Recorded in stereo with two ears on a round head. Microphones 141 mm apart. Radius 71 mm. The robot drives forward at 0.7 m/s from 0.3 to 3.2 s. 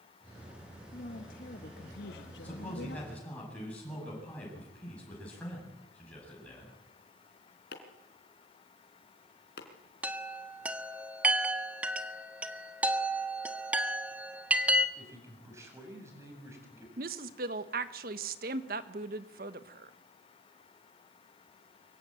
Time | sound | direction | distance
0.9 | a woman speaking | 45° left (ahead or behind) | 2.0 m
2.4 | a man speaking | 10° left (ahead or behind) | 7.5 m
7.7 | chopping | 70° left (ahead or behind) | 3.5 m
10.0 | a chime | 10° right (ahead or behind) | 1.3 m
15.0 | a man speaking | 20° right (ahead or behind) | 7 m
17.0 | a woman speaking | 60° right (ahead or behind) | 1.5 m